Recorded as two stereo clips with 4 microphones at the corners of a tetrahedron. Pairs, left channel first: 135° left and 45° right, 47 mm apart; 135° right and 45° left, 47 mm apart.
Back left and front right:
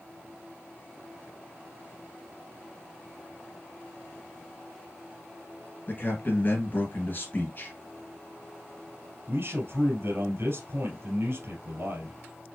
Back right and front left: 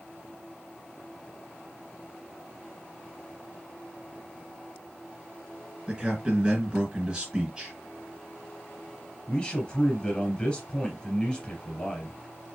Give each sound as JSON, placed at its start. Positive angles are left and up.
{"t": 5.9, "sound": "a man speaking", "azimuth_deg": 105, "distance_m": 2.0}
{"t": 9.3, "sound": "a man speaking", "azimuth_deg": -70, "distance_m": 2.5}